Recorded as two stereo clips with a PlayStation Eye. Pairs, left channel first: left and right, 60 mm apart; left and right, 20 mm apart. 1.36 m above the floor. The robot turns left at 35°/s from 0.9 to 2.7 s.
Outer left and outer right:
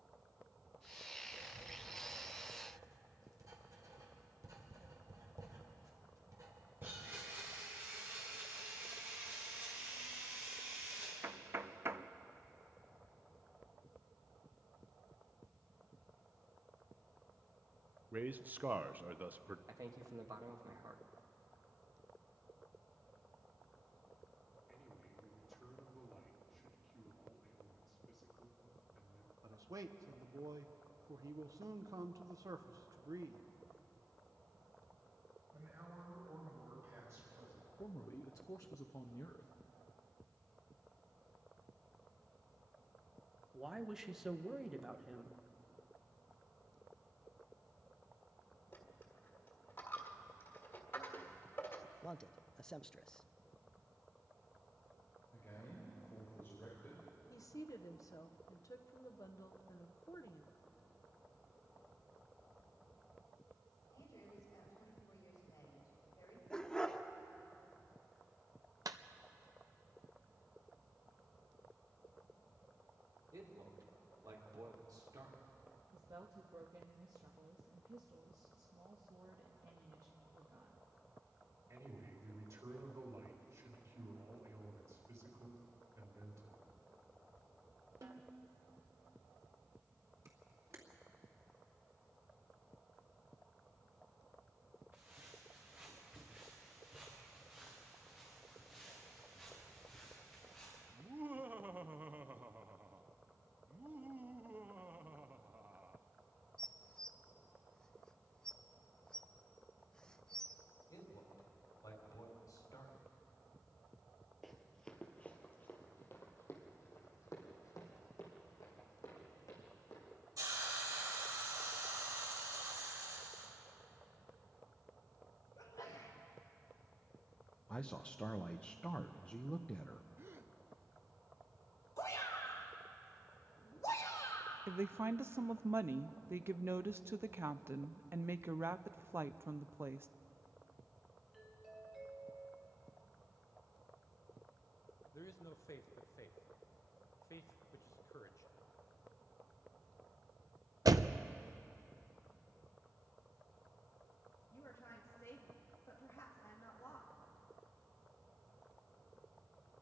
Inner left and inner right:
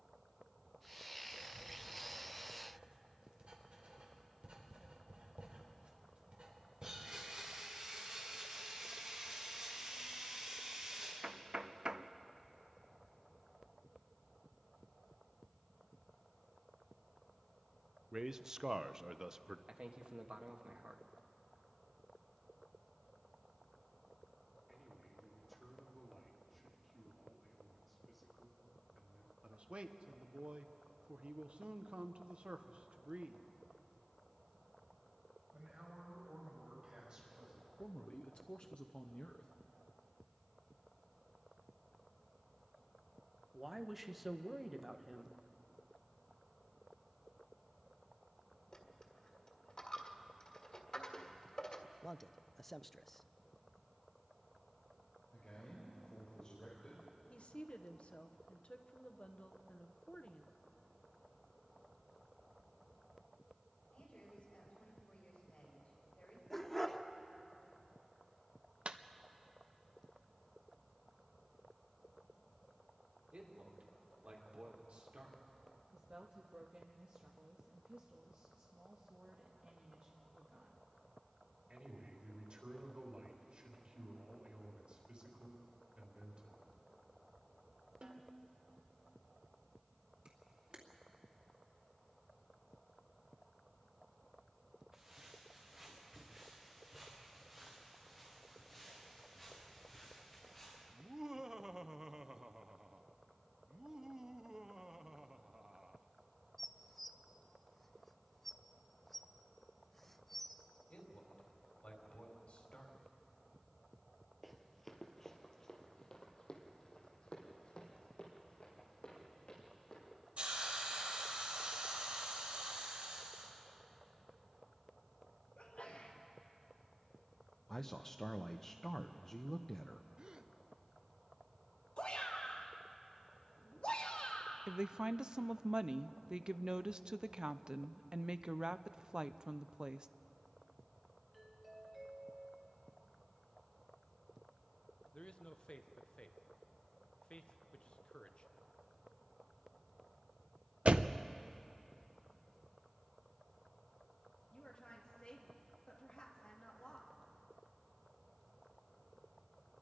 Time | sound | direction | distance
1.3 | writing | 20° right (ahead or behind) | 3.5 m
6.8 | a blender | 35° right (ahead or behind) | 5.5 m
11.2 | knocking | 40° right (ahead or behind) | 0.6 m
18.1 | a man speaking | 30° right (ahead or behind) | 0.6 m
19.7 | a man speaking | 65° right (ahead or behind) | 1.6 m
24.7 | a man speaking | centre (ahead or behind) | 3.5 m
29.4 | a man speaking | 65° right (ahead or behind) | 1.1 m
35.5 | a man speaking | 50° right (ahead or behind) | 8 m
37.8 | a man speaking | 65° left (ahead or behind) | 0.8 m
43.5 | a woman speaking | 5° right (ahead or behind) | 1.2 m
48.7 | a dropped coin | 35° left (ahead or behind) | 1.7 m
52.0 | a man speaking | 10° left (ahead or behind) | 0.5 m
55.3 | a man speaking | 40° left (ahead or behind) | 5 m
57.3 | a woman speaking | 65° left (ahead or behind) | 1.1 m
63.9 | a woman speaking | 75° left (ahead or behind) | 7 m
66.5 | a dog barking | 15° left (ahead or behind) | 1.2 m
68.8 | a clap | 75° right (ahead or behind) | 0.8 m
73.3 | a man speaking | 80° right | 3.5 m
75.9 | a woman speaking | 80° right | 1.4 m
81.7 | a man speaking | 60° right (ahead or behind) | 4 m
88.0 | a snare drum | 70° right (ahead or behind) | 2 m
90.2 | a camera shutter | 55° right (ahead or behind) | 2.5 m
94.9 | footsteps | 30° right (ahead or behind) | 5.5 m
100.9 | laughter | 30° right (ahead or behind) | 0.8 m
106.6 | dishes clattering | 15° left (ahead or behind) | 0.6 m
110.9 | a man speaking | 85° left | 4 m
114.4 | running footsteps | centre (ahead or behind) | 2.0 m
120.4 | a hiss | 80° right | 7 m
125.6 | a sneeze | 85° left | 4.5 m
127.7 | a man speaking | 20° left (ahead or behind) | 0.6 m
130.2 | a gasp | 40° right (ahead or behind) | 0.7 m
132.0 | a shout | 60° left (ahead or behind) | 2.5 m
134.7 | a woman speaking | 40° right (ahead or behind) | 0.5 m
141.3 | a doorbell | 5° right (ahead or behind) | 3.5 m
145.1 | a man speaking | 55° left (ahead or behind) | 0.9 m
150.8 | a door slam | 80° right | 0.6 m
154.5 | a woman speaking | 50° left (ahead or behind) | 2.5 m